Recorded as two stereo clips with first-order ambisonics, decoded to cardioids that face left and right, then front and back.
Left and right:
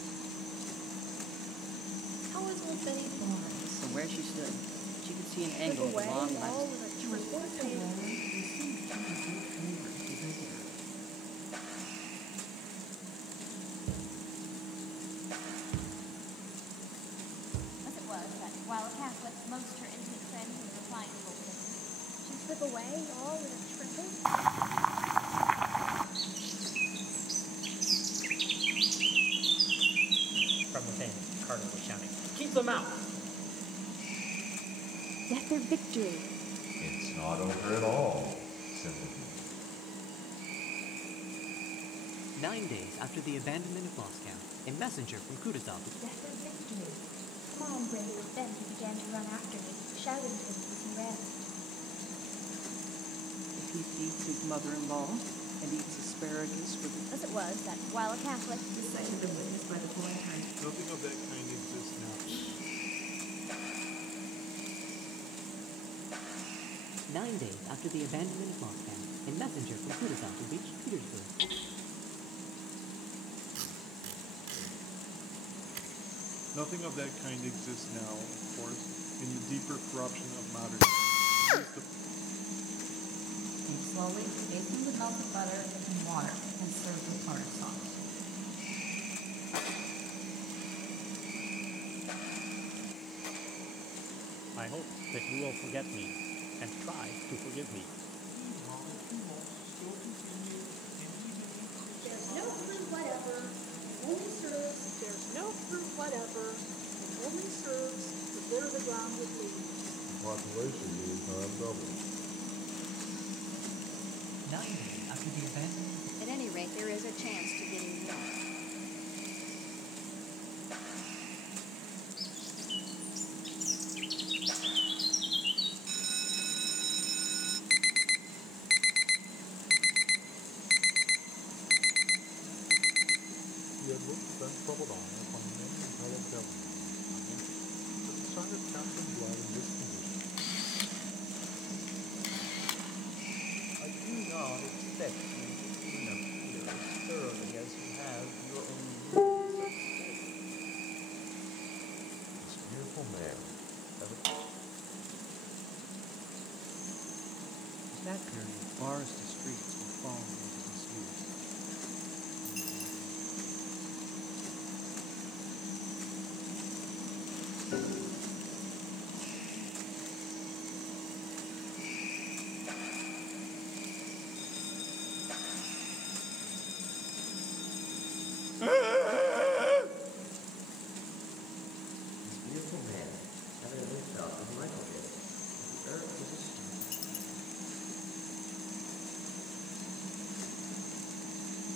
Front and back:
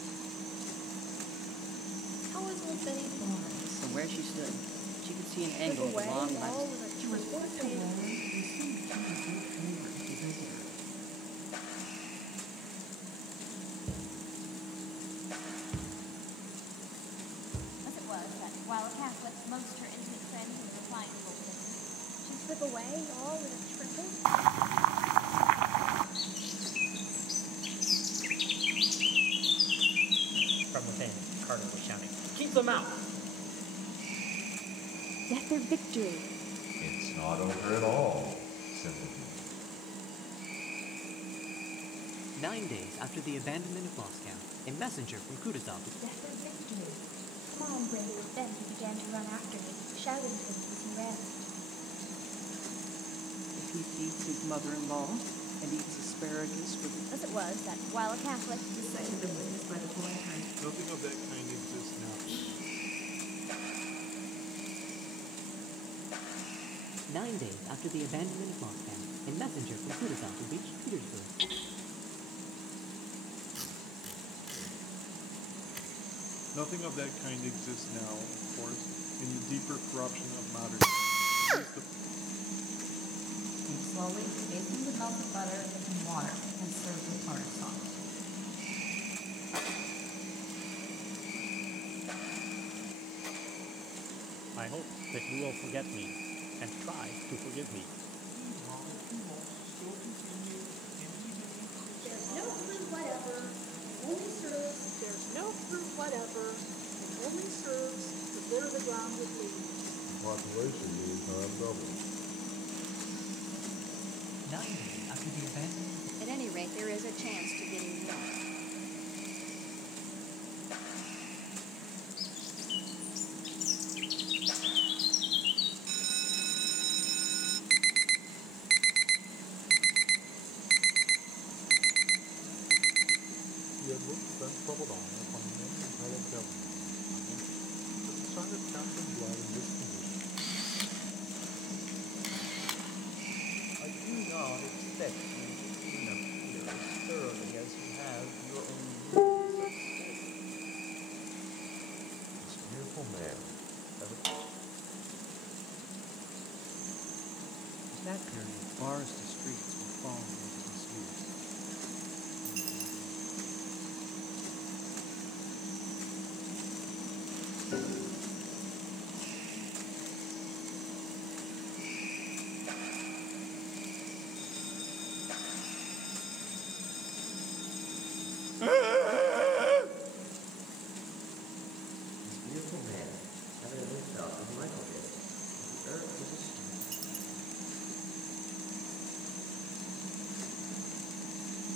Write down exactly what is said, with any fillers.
How is little Betty Barnes? From where she stood, she could see an angle of the long left. She was forced to learn to receive temperature favor as a visitor. Thus it was that while a Catholic, most her intimate friend was replying to little Betty, she slip away all in a tremble. From within, Carter was shouting, "Keep them out!" Get their victory. It's not over at all, Sympathy. Nine days after the abandonment of Moscow, a messenger from Kutuzov. Get their victory. Come on, brave. Then he began to run after me, shouting to him as he ran. If he feeds his mother-in-law and eats asparagus with it. Thus it was that while a Catholic decided to witness by the foreign kind. Nothing of that kind exists now. Nine days after the abandonment of Moscow, a messenger from Kutuzov reached Petersburg. Nothing of that kind exists now, of course, in the deeper corruption of modern times. Take slowly, basting with melted butter and water, and serve with tartar sauce. I hope that you will forget me and try to forgive me. There's no fruit whatever, only serves, there's no fruit whatever, and only serves to litter the ground with leaves. The population meantime doubled. Nine days after the abandonment. At any rate, there is a chance to getting more. Troubled on upon the main imperial government, but decided Captain Blood in this condition. I do not expect you to clean up here as thoroughly as you have your own rooms upstairs. This beautiful man. In that period, bars to streets were falling into disuse.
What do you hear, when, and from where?
2.3 s a woman speaking: 100° right, 3.5 m
3.8 s a man speaking: 145° right, 1.2 m
5.7 s a woman speaking: 100° right, 1.0 m
7.0 s a woman speaking: 170° right, 4 m
13.9 s a thud: 100° right, 0.6 m
17.9 s a woman speaking: 20° left, 3.5 m
22.5 s a woman speaking: 105° left, 0.9 m
24.2 s boiling: 175° right, 1.0 m
26.1 s a bird: 35° right, 0.8 m
30.7 s a man speaking: 175° right, 3 m
35.3 s a woman speaking: 135° right, 0.8 m
36.8 s a man speaking: 35° left, 4 m
42.4 s a man speaking: 70° left, 1.1 m
46.0 s a woman speaking: 25° left, 3.5 m
48.4 s a woman speaking: 135° left, 3 m
53.6 s a woman speaking: 125° right, 1.2 m
57.1 s a woman speaking: 145° right, 0.6 m
58.8 s a woman speaking: 110° right, 8 m
60.6 s a man speaking: 130° left, 1.7 m
62.3 s whispering: 40° left, 2.0 m
67.1 s a man speaking: 130° right, 1.2 m
71.4 s hammering: 85° left, 8.5 m
73.5 s tape being pulled: 95° right, 6.5 m
76.5 s a man speaking: 10° right, 1.2 m
80.8 s a drill: 100° left, 0.5 m
83.7 s a woman speaking: 90° right, 4 m
89.5 s breaking glass: 95° left, 9 m
94.6 s a man speaking: 165° right, 0.6 m
98.3 s a man speaking: 110° left, 4 m
102.0 s a woman speaking: 115° right, 9 m
105.0 s a woman speaking: 145° right, 1.9 m
110.1 s a man speaking: 5° right, 2.5 m
114.5 s a man speaking: 80° right, 3.5 m
116.2 s a woman speaking: 125° left, 1.2 m
122.2 s a bird: 10° left, 1.1 m
125.9 s a bell: 155° right, 0.7 m
127.7 s an alarm: 150° left, 0.8 m
133.8 s a man speaking: 80° left, 1.5 m
140.2 s a camera shutter: 100° left, 6 m
143.8 s a woman speaking: 30° left, 2.5 m
149.1 s a piano: 25° left, 0.6 m
152.4 s a man speaking: 100° left, 3 m
154.2 s a snare drum: 115° right, 2.5 m
157.9 s a man speaking: 25° right, 0.8 m
162.4 s a dropped coin: 170° left, 6.5 m
167.7 s a piano: 55° left, 9.5 m
174.3 s a bell: 70° left, 5 m
178.6 s a scream: straight behind, 1.3 m
182.2 s a man speaking: 115° left, 8 m
186.8 s a dropped coin: 110° left, 0.8 m